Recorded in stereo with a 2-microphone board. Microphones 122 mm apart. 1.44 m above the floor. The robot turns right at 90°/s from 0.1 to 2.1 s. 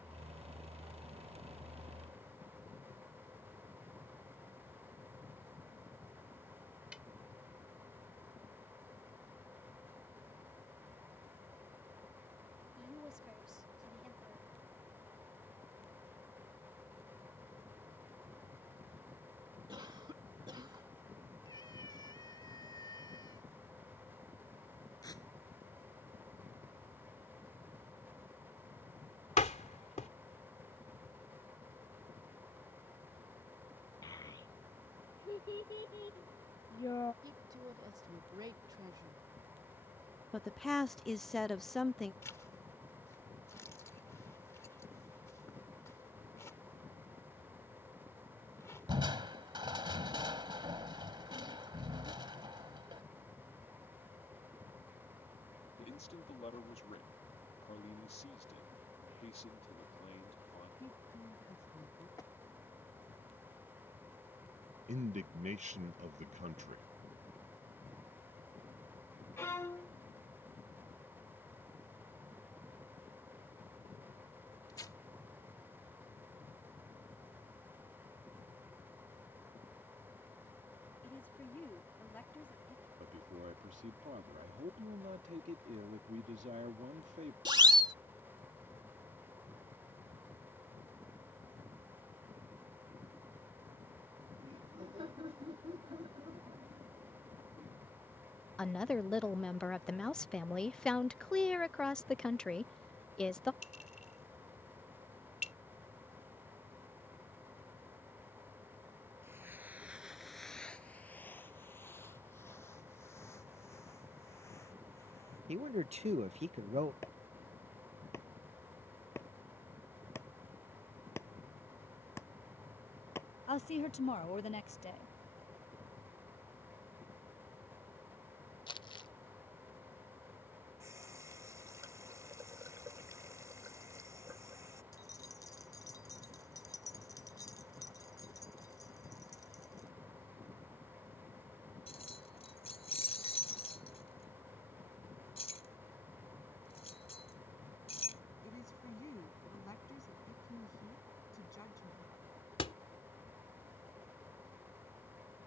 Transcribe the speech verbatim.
Blue whiskers to the Emperor. Your keep to it as to a great treasure. But the past is said of something. The instant the letter was written, Carlini seized it and hastened to the plane to find keep to it as to indignation of the country. It is for you, electors of Italy. But before I proceed farther, I hope you will not take it ill if we desire one favor. Another little member of the mouse family found clear across the country is the He wondered too if he could row. I'll see her tomorrow or the next day. It is for you, electors of Ikmuhi, to judge me.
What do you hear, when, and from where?
6.9 s a snare drum: 10° right (ahead or behind)
12.8 s a woman speaking: 5° right (ahead or behind)
19.7 s a cough: 35° right (ahead or behind)
21.4 s a cat meowing: 35° left (ahead or behind)
25.0 s tearing paper: 30° left (ahead or behind)
29.4 s a door slam: 80° left
34.0 s a child speaking: 30° left (ahead or behind)
37.2 s a woman speaking: 30° right (ahead or behind)
40.3 s a woman speaking: 5° left (ahead or behind)
42.2 s a zipper: 25° left (ahead or behind)
48.9 s crushing: 40° right (ahead or behind)
55.8 s a man speaking: 55° left (ahead or behind)
60.8 s a woman speaking: 20° left (ahead or behind)
62.2 s tapping: 30° left (ahead or behind)
64.9 s a man speaking: 75° right (ahead or behind)
69.4 s a violin: 20° left (ahead or behind)
74.7 s tearing paper: 30° left (ahead or behind)
81.0 s a woman speaking: 15° left (ahead or behind)
83.0 s a man speaking: 80° right
87.5 s a siren: 40° right (ahead or behind)
94.4 s laughter: 50° right (ahead or behind)
98.6 s a woman speaking: 5° left (ahead or behind)
103.6 s a clink: 80° left
109.2 s footsteps: 20° right (ahead or behind); by 115.4 s 25° left (ahead or behind)
115.5 s a man speaking: 60° right (ahead or behind)
117.0 s chopping: 20° left (ahead or behind)
123.5 s a woman speaking: 65° left (ahead or behind)
128.7 s crumpling: 40° left (ahead or behind)
130.8 s a running tap: 25° right (ahead or behind)
134.9 s keys jangling: 30° left (ahead or behind)
141.9 s keys jangling: 55° left (ahead or behind)
148.4 s a woman speaking: 25° left (ahead or behind)
152.6 s a door slam: 50° left (ahead or behind)